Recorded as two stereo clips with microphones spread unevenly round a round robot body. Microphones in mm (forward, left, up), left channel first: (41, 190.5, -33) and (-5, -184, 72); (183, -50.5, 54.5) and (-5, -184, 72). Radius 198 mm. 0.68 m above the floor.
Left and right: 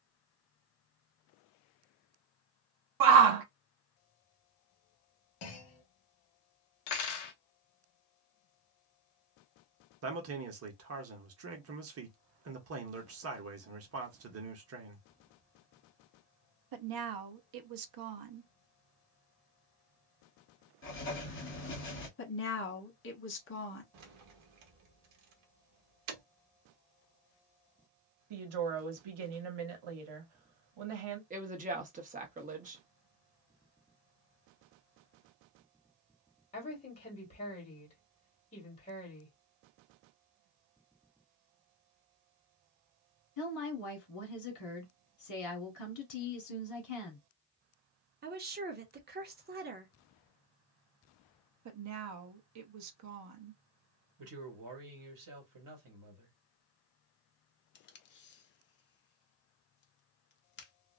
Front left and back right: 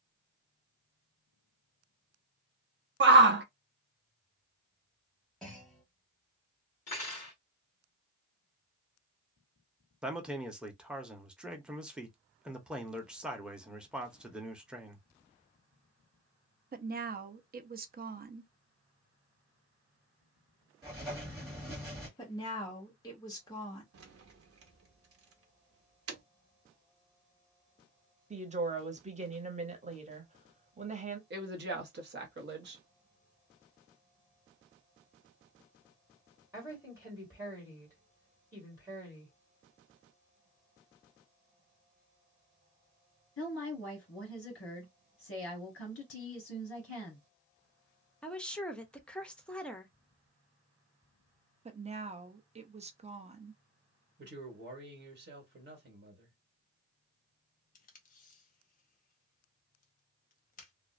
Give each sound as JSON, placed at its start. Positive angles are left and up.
{"t": 3.0, "sound": "a shout", "azimuth_deg": -130, "distance_m": 0.7}
{"t": 5.4, "sound": "a clunk", "azimuth_deg": 125, "distance_m": 0.6}
{"t": 6.9, "sound": "cutlery clinking", "azimuth_deg": 105, "distance_m": 0.7}
{"t": 10.0, "sound": "a man speaking", "azimuth_deg": -55, "distance_m": 0.9}
{"t": 16.7, "sound": "a woman speaking", "azimuth_deg": -115, "distance_m": 0.6}
{"t": 20.8, "sound": "writing", "azimuth_deg": 125, "distance_m": 1.4}
{"t": 22.2, "sound": "a woman speaking", "azimuth_deg": 100, "distance_m": 0.8}
{"t": 23.9, "sound": "keys jangling", "azimuth_deg": -120, "distance_m": 0.8}
{"t": 28.3, "sound": "a woman speaking", "azimuth_deg": -90, "distance_m": 1.1}
{"t": 31.3, "sound": "a woman speaking", "azimuth_deg": -175, "distance_m": 0.8}
{"t": 36.5, "sound": "a woman speaking", "azimuth_deg": 135, "distance_m": 1.5}
{"t": 43.4, "sound": "a woman speaking", "azimuth_deg": 65, "distance_m": 1.4}
{"t": 48.2, "sound": "a woman speaking", "azimuth_deg": -30, "distance_m": 0.8}
{"t": 51.6, "sound": "a woman speaking", "azimuth_deg": -110, "distance_m": 0.6}
{"t": 54.2, "sound": "a man speaking", "azimuth_deg": -130, "distance_m": 1.5}
{"t": 57.8, "sound": "tape being pulled", "azimuth_deg": 65, "distance_m": 0.5}